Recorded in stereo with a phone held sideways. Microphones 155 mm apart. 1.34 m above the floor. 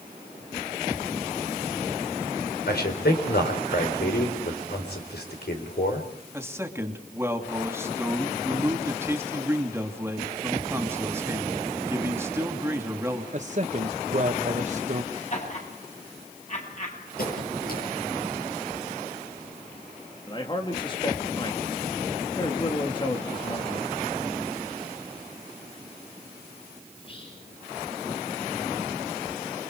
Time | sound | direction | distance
2.7 | a man speaking | 85° left | 4.5 m
6.3 | a man speaking | 15° right (ahead or behind) | 2.5 m
13.3 | a man speaking | 50° right (ahead or behind) | 1.3 m
15.1 | laughter | 45° left (ahead or behind) | 9 m
17.2 | a squeak | 65° left (ahead or behind) | 10 m
20.3 | a man speaking | 30° left (ahead or behind) | 1.9 m
26.9 | whispering | 35° left (ahead or behind) | 6.5 m